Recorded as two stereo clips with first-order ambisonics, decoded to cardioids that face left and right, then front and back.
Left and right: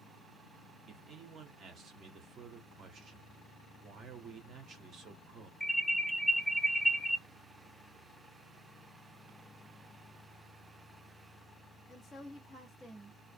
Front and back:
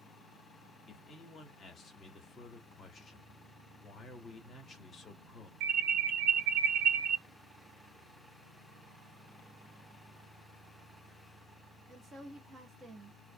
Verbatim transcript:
If anyone asks me the further question, why are we naturally so prone? And so he passed in,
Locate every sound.
0.9 s a man speaking: 55° right, 0.8 m
5.6 s an alarm: 175° left, 0.8 m
11.9 s a woman speaking: 165° left, 0.6 m